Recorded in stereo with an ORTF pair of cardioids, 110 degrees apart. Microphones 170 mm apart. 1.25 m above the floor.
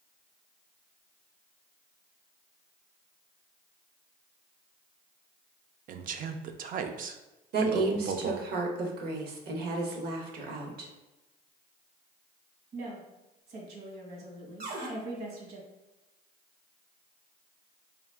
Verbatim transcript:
Enchant the types. Then Like, oh, Ames oh, took oh. heart of grace and had his laughter out. No, said Julia resolutely. Every vestige of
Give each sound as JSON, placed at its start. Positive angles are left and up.
{"t": 5.9, "sound": "a man speaking", "azimuth_deg": -55, "distance_m": 0.5}
{"t": 7.5, "sound": "a woman speaking", "azimuth_deg": -70, "distance_m": 1.1}
{"t": 12.7, "sound": "a woman speaking", "azimuth_deg": -65, "distance_m": 1.6}
{"t": 14.6, "sound": "a cupboard door", "azimuth_deg": -60, "distance_m": 1.0}